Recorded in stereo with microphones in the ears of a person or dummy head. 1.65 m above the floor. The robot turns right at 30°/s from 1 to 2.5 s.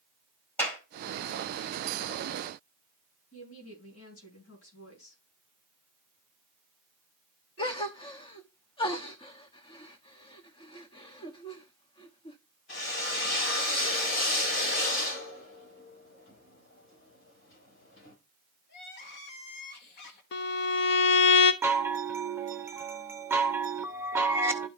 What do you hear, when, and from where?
0.6 s a clap: 5° left (ahead or behind), 4 m
3.3 s a woman speaking: 85° left, 5 m
7.6 s a gasp: 35° left (ahead or behind), 1.0 m
12.7 s a drill: 70° left (ahead or behind), 5.5 m
18.7 s crying: 60° left (ahead or behind), 1.6 m
20.3 s a violin: 60° left (ahead or behind), 1.0 m
21.6 s a chime: 5° right (ahead or behind), 0.8 m